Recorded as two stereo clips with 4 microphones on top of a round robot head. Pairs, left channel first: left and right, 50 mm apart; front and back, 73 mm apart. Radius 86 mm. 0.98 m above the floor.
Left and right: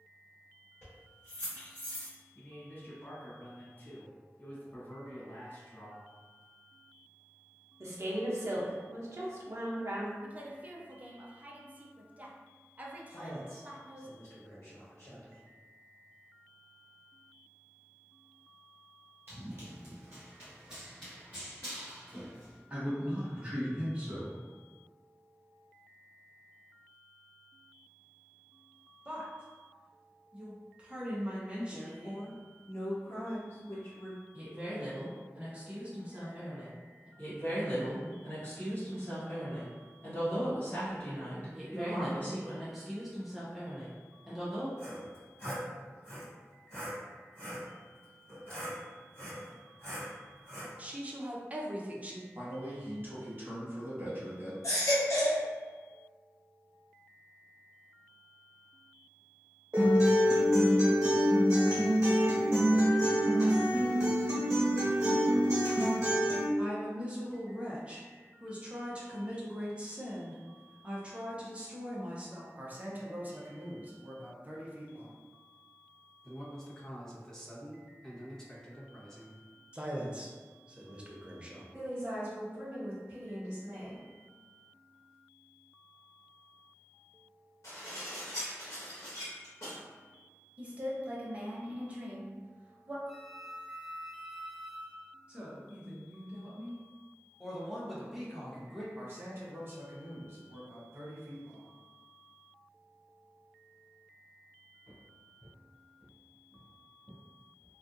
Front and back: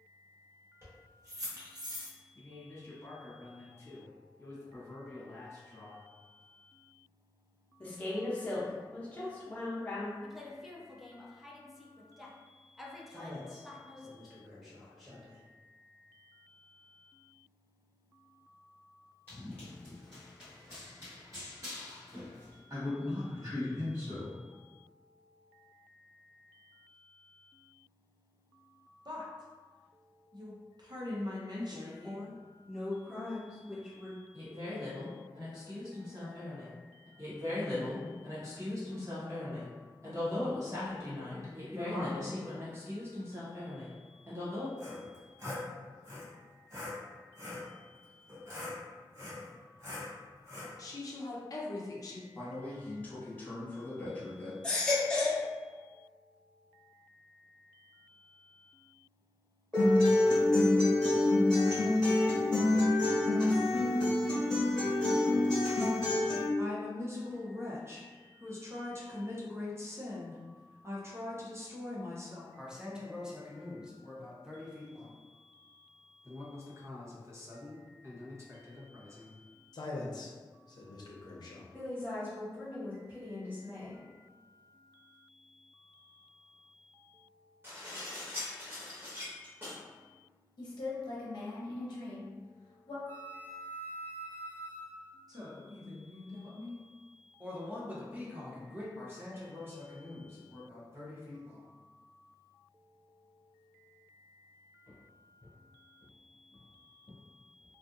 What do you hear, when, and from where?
0.8 s keys jangling: 130° left, 1.1 m; by 2.1 s 165° left, 0.6 m
2.4 s a man speaking: 45° left, 1.4 m
7.8 s a woman speaking: 70° right, 0.7 m
10.2 s a woman speaking: 95° right, 0.6 m
13.1 s a man speaking: 95° left, 0.9 m
19.3 s running footsteps: 70° right, 1.3 m; by 22.6 s 140° left, 1.6 m
22.7 s a man speaking: 150° right, 1.7 m
29.1 s a woman speaking: 160° right, 0.7 m
31.7 s a woman speaking: 110° left, 1.2 m
34.3 s a woman speaking: 150° right, 1.6 m
37.2 s a woman speaking: 140° left, 1.5 m
41.5 s a woman speaking: 175° right, 0.6 m
44.8 s sawing: 135° left, 1.6 m
50.8 s a woman speaking: 30° right, 0.5 m
52.4 s a man speaking: 60° right, 1.3 m
54.6 s a baby crying: 80° left, 0.7 m
59.7 s a guitar: 80° right, 1.0 m
66.6 s a woman speaking: 145° right, 0.8 m
72.5 s a man speaking: 105° right, 0.7 m
76.2 s a man speaking: 160° left, 0.9 m
79.7 s a man speaking: 25° right, 0.7 m
81.7 s a woman speaking: 135° right, 1.1 m
87.6 s dishes clattering: 120° left, 1.0 m
90.6 s a woman speaking: 30° right, 0.7 m
93.1 s a flute: 15° right, 0.5 m
95.3 s a woman speaking: 155° right, 1.0 m
97.4 s a man speaking: 165° right, 0.8 m
99.0 s a man speaking: 125° right, 0.9 m
104.9 s footsteps: 50° left, 1.4 m; by 107.7 s 70° right, 1.3 m